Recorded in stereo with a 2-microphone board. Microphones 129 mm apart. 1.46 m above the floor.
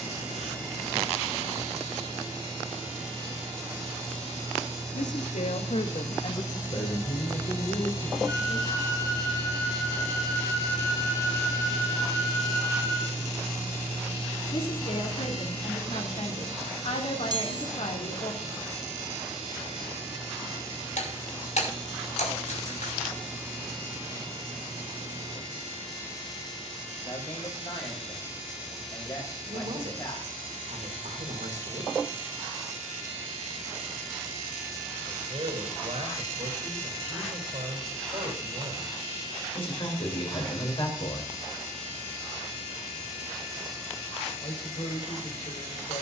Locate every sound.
4.9 s a woman speaking: 80° left, 1.6 m; by 6.4 s 30° left (ahead or behind), 0.6 m
6.5 s a man speaking: 40° left (ahead or behind), 4 m
8.3 s a flute: 25° right (ahead or behind), 2.5 m
14.5 s a woman speaking: 55° left (ahead or behind), 3 m
17.3 s a chime: 35° right (ahead or behind), 0.7 m
21.0 s breaking glass: 80° left, 5 m
27.0 s a man speaking: 40° left (ahead or behind), 6 m
29.4 s a man speaking: 70° right (ahead or behind), 2.5 m
35.1 s a man speaking: 60° right (ahead or behind), 3 m
39.5 s a man speaking: 45° left (ahead or behind), 3.5 m
44.4 s a man speaking: 60° left (ahead or behind), 5 m